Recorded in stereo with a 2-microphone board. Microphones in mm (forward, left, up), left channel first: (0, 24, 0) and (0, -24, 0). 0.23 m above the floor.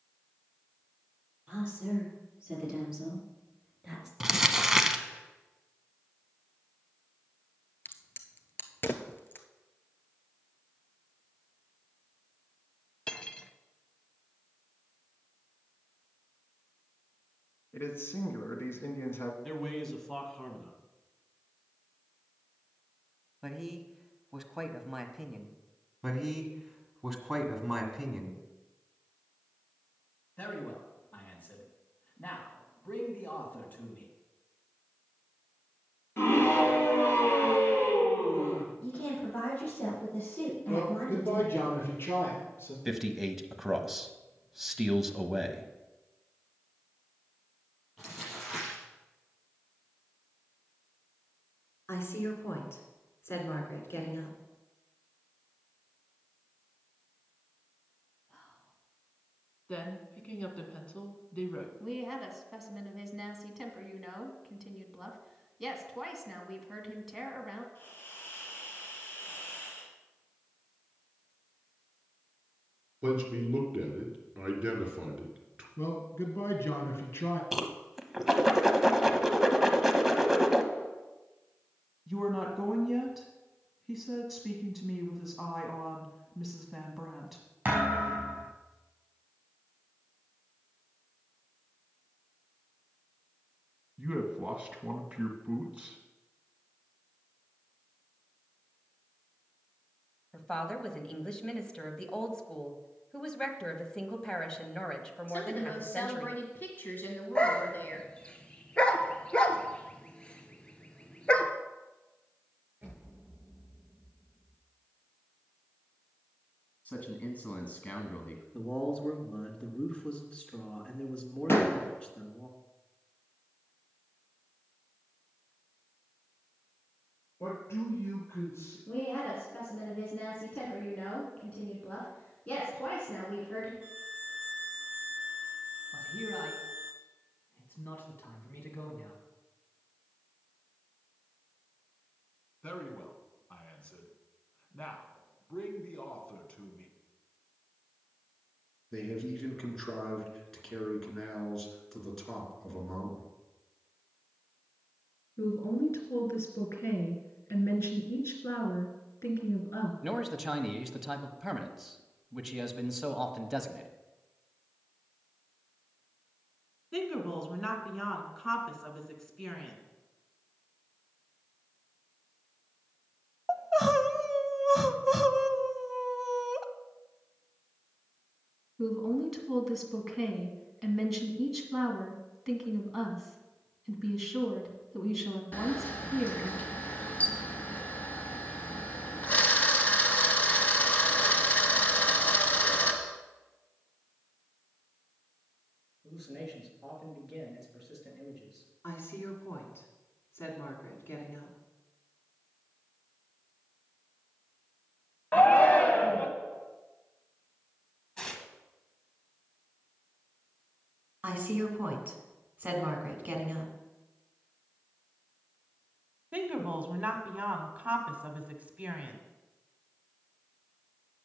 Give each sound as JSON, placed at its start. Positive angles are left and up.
{"t": 1.5, "sound": "a woman speaking", "side_deg": -20, "distance_m": 5.0}
{"t": 4.2, "sound": "crumpling", "side_deg": -10, "distance_m": 0.7}
{"t": 7.8, "sound": "a crack", "side_deg": 50, "distance_m": 0.9}
{"t": 13.1, "sound": "cutlery clinking", "side_deg": 15, "distance_m": 0.7}
{"t": 17.7, "sound": "a man speaking", "side_deg": 55, "distance_m": 1.9}
{"t": 19.4, "sound": "a man speaking", "side_deg": 5, "distance_m": 1.7}
{"t": 23.4, "sound": "a man speaking", "side_deg": -5, "distance_m": 1.0}
{"t": 26.0, "sound": "a man speaking", "side_deg": -10, "distance_m": 1.8}
{"t": 30.4, "sound": "a man speaking", "side_deg": 35, "distance_m": 1.7}
{"t": 36.2, "sound": "a scream", "side_deg": 50, "distance_m": 4.5}
{"t": 38.8, "sound": "a woman speaking", "side_deg": 25, "distance_m": 6.0}
{"t": 40.7, "sound": "a man speaking", "side_deg": 50, "distance_m": 4.5}
{"t": 42.9, "sound": "a man speaking", "side_deg": -10, "distance_m": 1.0}
{"t": 48.0, "sound": "crumpling", "side_deg": 0, "distance_m": 6.0}
{"t": 51.9, "sound": "a woman speaking", "side_deg": 65, "distance_m": 2.5}
{"t": 58.3, "sound": "whispering", "side_deg": 10, "distance_m": 4.5}
{"t": 59.7, "sound": "a woman speaking", "side_deg": 25, "distance_m": 1.9}
{"t": 61.8, "sound": "a woman speaking", "side_deg": -5, "distance_m": 2.0}
{"t": 67.8, "sound": "a hiss", "side_deg": 45, "distance_m": 3.0}
{"t": 73.0, "sound": "a man speaking", "side_deg": -25, "distance_m": 3.0}
{"t": 75.8, "sound": "a man speaking", "side_deg": 65, "distance_m": 2.5}
{"t": 77.5, "sound": "a whoosh", "side_deg": -5, "distance_m": 0.9}
{"t": 82.1, "sound": "a woman speaking", "side_deg": -5, "distance_m": 1.4}
{"t": 87.7, "sound": "a thud", "side_deg": -35, "distance_m": 4.0}
{"t": 94.0, "sound": "a man speaking", "side_deg": -25, "distance_m": 1.5}
{"t": 100.3, "sound": "a woman speaking", "side_deg": 10, "distance_m": 1.3}
{"t": 105.3, "sound": "a woman speaking", "side_deg": 45, "distance_m": 1.8}
{"t": 107.3, "sound": "a dog barking", "side_deg": 25, "distance_m": 1.0}
{"t": 112.8, "sound": "an explosion", "side_deg": -35, "distance_m": 6.0}
{"t": 116.8, "sound": "a man speaking", "side_deg": 35, "distance_m": 1.9}
{"t": 118.5, "sound": "a man speaking", "side_deg": 15, "distance_m": 1.4}
{"t": 121.5, "sound": "a door slam", "side_deg": 50, "distance_m": 4.0}
{"t": 127.4, "sound": "a man speaking", "side_deg": 60, "distance_m": 4.5}
{"t": 128.9, "sound": "a woman speaking", "side_deg": 25, "distance_m": 3.0}
{"t": 133.8, "sound": "a violin", "side_deg": -25, "distance_m": 1.7}
{"t": 135.9, "sound": "a man speaking", "side_deg": 45, "distance_m": 2.0}
{"t": 142.6, "sound": "a man speaking", "side_deg": 25, "distance_m": 2.0}
{"t": 148.9, "sound": "a man speaking", "side_deg": 5, "distance_m": 3.0}
{"t": 155.4, "sound": "a woman speaking", "side_deg": 70, "distance_m": 3.5}
{"t": 160.0, "sound": "a man speaking", "side_deg": -5, "distance_m": 0.9}
{"t": 166.9, "sound": "a woman speaking", "side_deg": 5, "distance_m": 2.0}
{"t": 173.5, "sound": "crying", "side_deg": -5, "distance_m": 0.6}
{"t": 178.8, "sound": "a woman speaking", "side_deg": -5, "distance_m": 2.5}
{"t": 185.5, "sound": "a camera shutter", "side_deg": 40, "distance_m": 1.4}
{"t": 196.0, "sound": "a man speaking", "side_deg": -5, "distance_m": 4.5}
{"t": 198.8, "sound": "a woman speaking", "side_deg": 55, "distance_m": 2.5}
{"t": 205.3, "sound": "a shout", "side_deg": 35, "distance_m": 1.3}
{"t": 208.2, "sound": "tearing paper", "side_deg": 15, "distance_m": 1.3}
{"t": 211.2, "sound": "a woman speaking", "side_deg": -35, "distance_m": 2.0}
{"t": 216.3, "sound": "a woman speaking", "side_deg": -30, "distance_m": 1.2}